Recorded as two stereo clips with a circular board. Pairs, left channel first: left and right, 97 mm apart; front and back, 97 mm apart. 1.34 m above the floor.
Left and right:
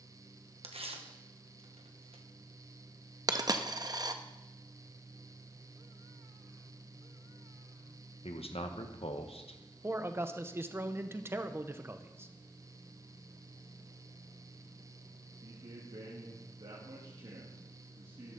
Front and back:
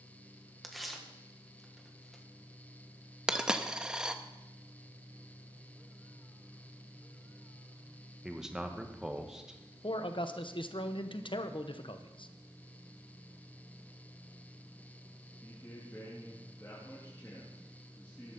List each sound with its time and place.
0.6 s tearing paper: 90° right, 1.3 m
3.3 s a dropped coin: 105° right, 0.7 m
8.2 s a man speaking: 95° left, 1.3 m
9.8 s a man speaking: 25° right, 0.9 m
15.4 s a man speaking: 65° right, 2.0 m